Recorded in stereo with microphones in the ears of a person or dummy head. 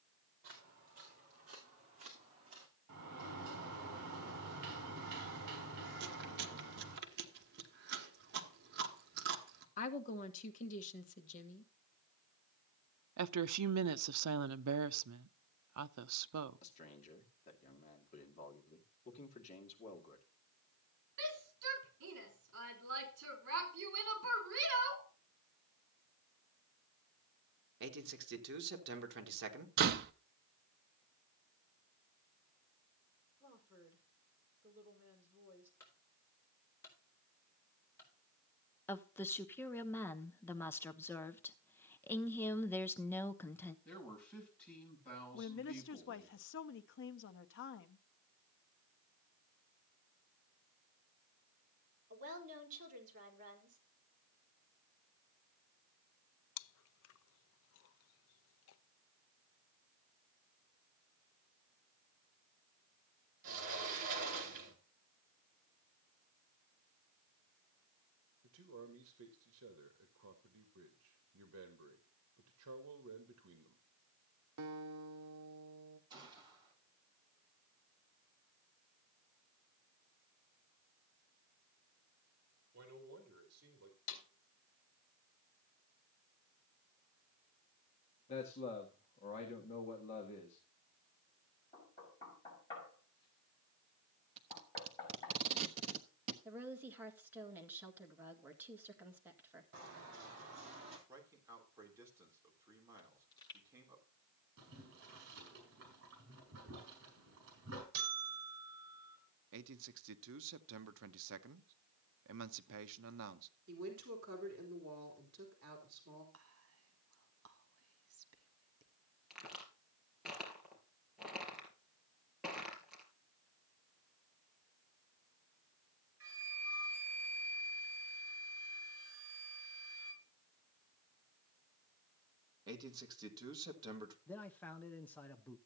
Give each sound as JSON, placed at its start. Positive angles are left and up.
{"t": 0.4, "sound": "footsteps", "side_deg": -50, "distance_m": 4.0}
{"t": 2.9, "sound": "a sliding door", "side_deg": -60, "distance_m": 4.0}
{"t": 6.0, "sound": "chewing", "side_deg": -50, "distance_m": 1.4}
{"t": 9.8, "sound": "a woman speaking", "side_deg": 40, "distance_m": 1.4}
{"t": 13.2, "sound": "a woman speaking", "side_deg": -90, "distance_m": 0.6}
{"t": 16.6, "sound": "a man speaking", "side_deg": 35, "distance_m": 2.0}
{"t": 21.2, "sound": "a shout", "side_deg": -65, "distance_m": 4.0}
{"t": 27.8, "sound": "a man speaking", "side_deg": -60, "distance_m": 1.5}
{"t": 29.8, "sound": "a door slam", "side_deg": -55, "distance_m": 0.7}
{"t": 33.4, "sound": "a woman speaking", "side_deg": -10, "distance_m": 4.5}
{"t": 35.8, "sound": "a clunk", "side_deg": 15, "distance_m": 4.0}
{"t": 38.9, "sound": "a woman speaking", "side_deg": 10, "distance_m": 0.8}
{"t": 43.9, "sound": "a man speaking", "side_deg": 5, "distance_m": 7.5}
{"t": 45.3, "sound": "a woman speaking", "side_deg": 60, "distance_m": 0.7}
{"t": 52.1, "sound": "a woman speaking", "side_deg": -45, "distance_m": 4.0}
{"t": 56.6, "sound": "chewing", "side_deg": 70, "distance_m": 0.6}
{"t": 63.4, "sound": "a sliding door", "side_deg": -45, "distance_m": 2.5}
{"t": 68.4, "sound": "a man speaking", "side_deg": -75, "distance_m": 1.4}
{"t": 74.6, "sound": "a guitar", "side_deg": -85, "distance_m": 0.9}
{"t": 76.1, "sound": "a gunshot", "side_deg": -25, "distance_m": 3.0}
{"t": 82.7, "sound": "a man speaking", "side_deg": -55, "distance_m": 3.0}
{"t": 84.1, "sound": "a snare drum", "side_deg": 40, "distance_m": 3.5}
{"t": 88.3, "sound": "a man speaking", "side_deg": 35, "distance_m": 1.8}
{"t": 91.7, "sound": "knocking", "side_deg": 20, "distance_m": 6.0}
{"t": 94.4, "sound": "tape being pulled", "side_deg": -35, "distance_m": 1.0}
{"t": 96.5, "sound": "a woman speaking", "side_deg": -10, "distance_m": 1.9}
{"t": 99.7, "sound": "footsteps", "side_deg": -55, "distance_m": 4.0}
{"t": 101.1, "sound": "a man speaking", "side_deg": -15, "distance_m": 3.5}
{"t": 103.0, "sound": "a pop", "side_deg": 20, "distance_m": 6.5}
{"t": 104.6, "sound": "boiling", "side_deg": -60, "distance_m": 6.0}
{"t": 107.9, "sound": "a buzzer", "side_deg": -50, "distance_m": 6.0}
{"t": 109.5, "sound": "a man speaking", "side_deg": -70, "distance_m": 0.8}
{"t": 113.7, "sound": "a woman speaking", "side_deg": -50, "distance_m": 3.0}
{"t": 116.3, "sound": "whispering", "side_deg": -65, "distance_m": 1.3}
{"t": 119.3, "sound": "a crack", "side_deg": -5, "distance_m": 3.0}
{"t": 126.2, "sound": "a flute", "side_deg": -15, "distance_m": 10.0}
{"t": 132.7, "sound": "a man speaking", "side_deg": -20, "distance_m": 1.6}
{"t": 134.3, "sound": "a man speaking", "side_deg": 5, "distance_m": 0.6}